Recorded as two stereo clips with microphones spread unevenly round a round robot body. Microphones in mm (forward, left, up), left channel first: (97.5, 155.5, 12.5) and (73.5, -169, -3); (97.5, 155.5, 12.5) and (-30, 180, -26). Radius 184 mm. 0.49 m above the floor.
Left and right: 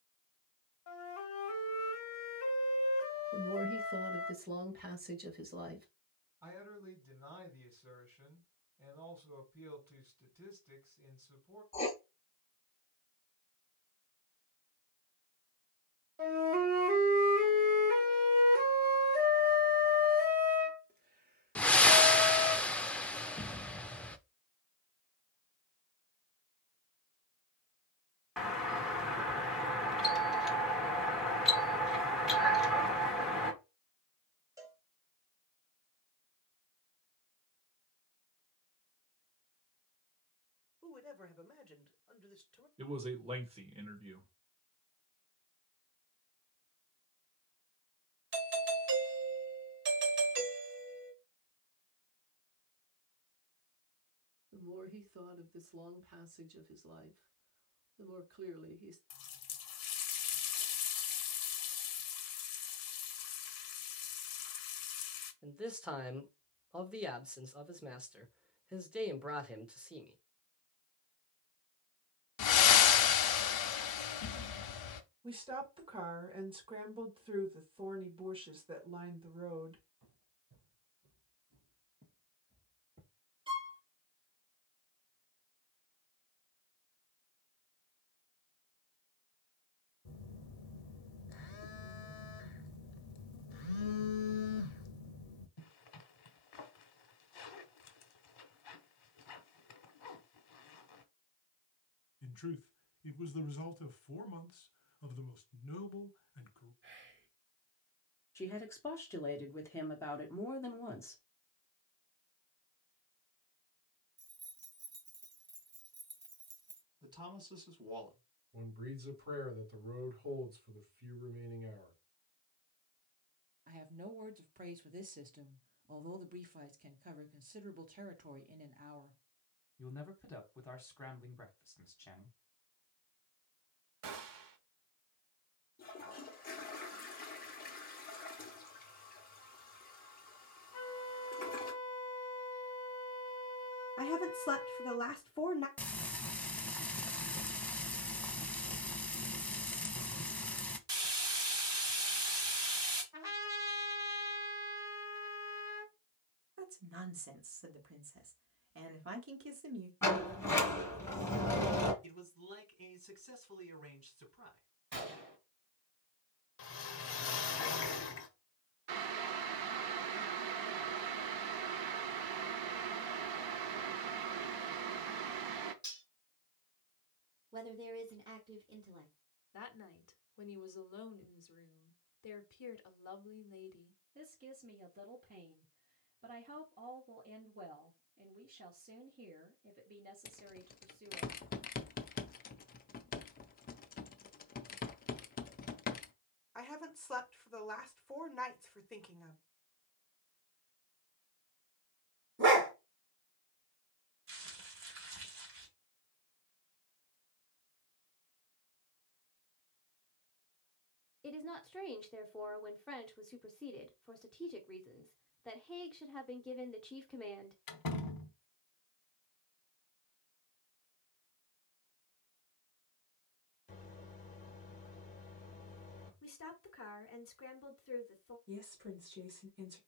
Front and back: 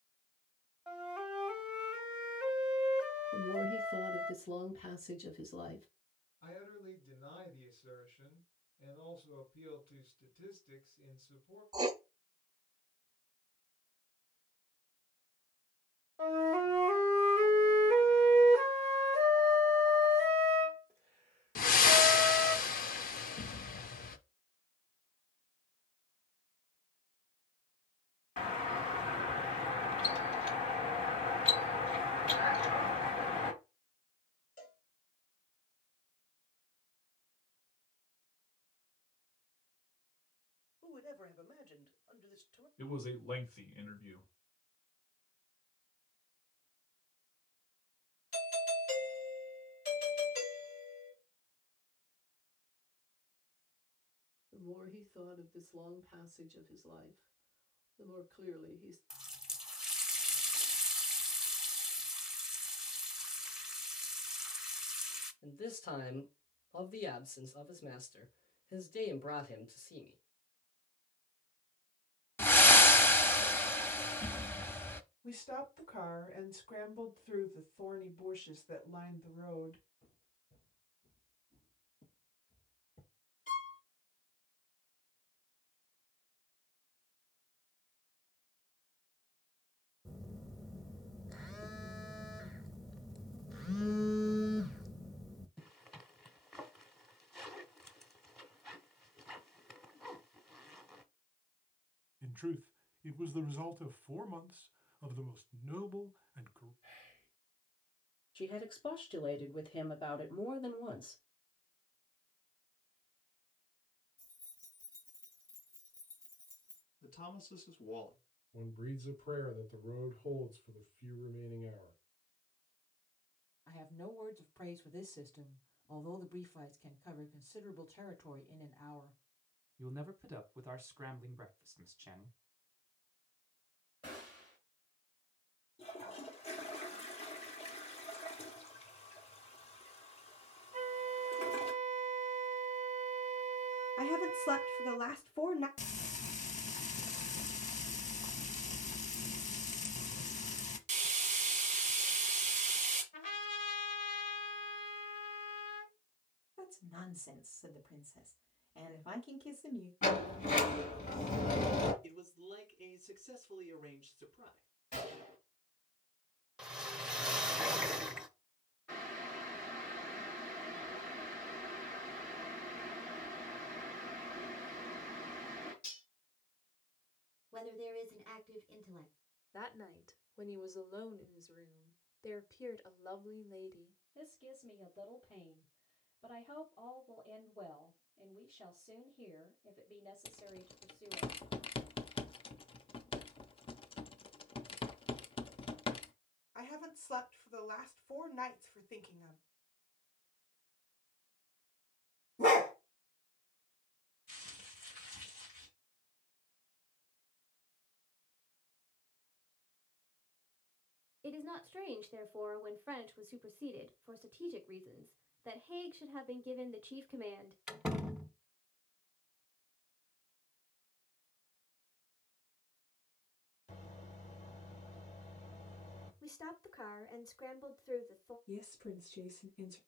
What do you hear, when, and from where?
0.9 s a flute: 110° left, 0.9 m
3.3 s a woman speaking: 35° right, 2 m
6.4 s a man speaking: 15° right, 3.5 m
11.7 s writing: 155° left, 0.6 m
16.2 s a flute: 100° right, 1.1 m
21.6 s breathing: straight ahead, 0.6 m
28.4 s a doorbell: 10° right, 1.5 m
34.6 s a cowbell: 20° right, 1.8 m
40.8 s a man speaking: 5° right, 2 m
42.8 s a man speaking: 30° right, 1.4 m
48.3 s a doorbell: 50° right, 3 m
54.5 s a woman speaking: 120° right, 1.0 m
59.1 s a running tap: 95° left, 0.9 m
65.4 s a man speaking: 10° right, 1.2 m
72.4 s breathing: 65° left, 0.9 m
75.2 s a woman speaking: 25° right, 2 m
80.0 s footsteps: 65° right, 2 m; by 83.1 s 25° right, 3 m
83.5 s a violin: 20° right, 2.0 m
90.0 s a phone buzzing: 85° left, 0.9 m
95.6 s a zipper: 80° left, 1.3 m
102.2 s a man speaking: 115° left, 0.9 m
106.8 s whispering: 60° right, 1.2 m
108.3 s a woman speaking: 10° left, 1.2 m
114.2 s keys jangling: 40° right, 1.8 m
117.0 s a man speaking: 20° right, 3 m
118.5 s a man speaking: 35° right, 3.5 m
123.7 s a woman speaking: 100° right, 0.8 m
129.8 s a man speaking: 170° left, 1.0 m
134.0 s a gunshot: 90° right, 1.0 m
135.8 s a toilet flushing: 30° left, 1.4 m
140.7 s a flute: 135° left, 0.6 m
144.0 s a woman speaking: 20° left, 1.0 m
145.8 s frying: straight ahead, 0.8 m
150.9 s frying: 175° right, 0.8 m
153.1 s a trumpet: 15° right, 2.5 m
156.6 s a woman speaking: 80° right, 1.4 m
160.0 s a sliding door: 5° left, 2.0 m
162.0 s a man speaking: 50° right, 3.5 m
164.9 s a gunshot: 40° right, 3.5 m
166.6 s a whoosh: 110° left, 0.8 m
168.9 s boiling: 105° right, 0.7 m
175.8 s cutlery clinking: 15° right, 3 m
177.5 s a woman speaking: 145° right, 1.1 m
179.5 s a woman speaking: 65° left, 1.2 m
184.2 s a woman speaking: 70° right, 1.2 m
190.2 s a rattle: 35° left, 0.5 m
196.6 s a woman speaking: 5° right, 1.8 m
202.4 s a dog barking: 40° right, 3 m
204.3 s crumpling: 50° right, 2.0 m
211.2 s a woman speaking: 175° left, 0.7 m
217.7 s a door slam: 95° left, 1.1 m
223.7 s a microwave: 20° left, 1.6 m
226.2 s a woman speaking: 60° left, 1.4 m
228.5 s a woman speaking: 40° right, 2.5 m